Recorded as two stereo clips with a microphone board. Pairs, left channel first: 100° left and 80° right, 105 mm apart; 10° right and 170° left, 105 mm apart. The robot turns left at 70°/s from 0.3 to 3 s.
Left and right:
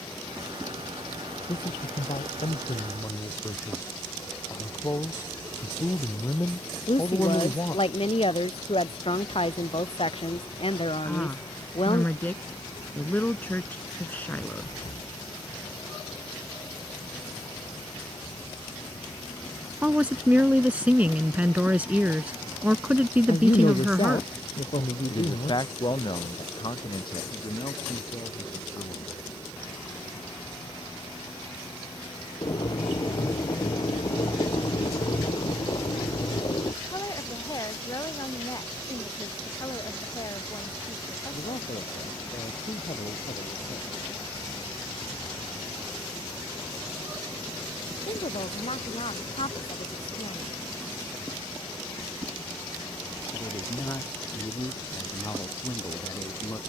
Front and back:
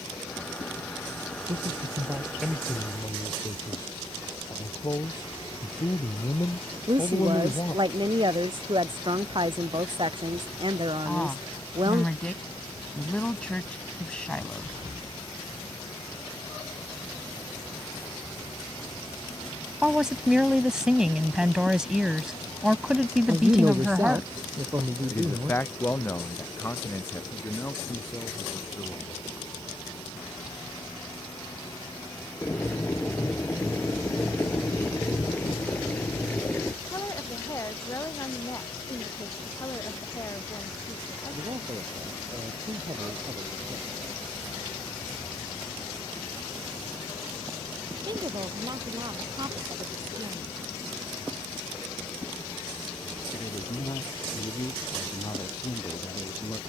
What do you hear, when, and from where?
1.5 s a man speaking: 150° left; by 7.8 s 45° left
6.9 s a woman speaking: 130° left
11.1 s a woman speaking: 55° left
14.6 s breathing: 125° left
19.8 s a woman speaking: 120° right
23.3 s a man speaking: 110° left
25.1 s a man speaking: 60° left
27.3 s a man speaking: 60° left
32.4 s boiling: 60° left
36.8 s a woman speaking: 50° left
41.3 s a man speaking: 125° left
48.1 s a woman speaking: 120° left
53.3 s a man speaking: 40° left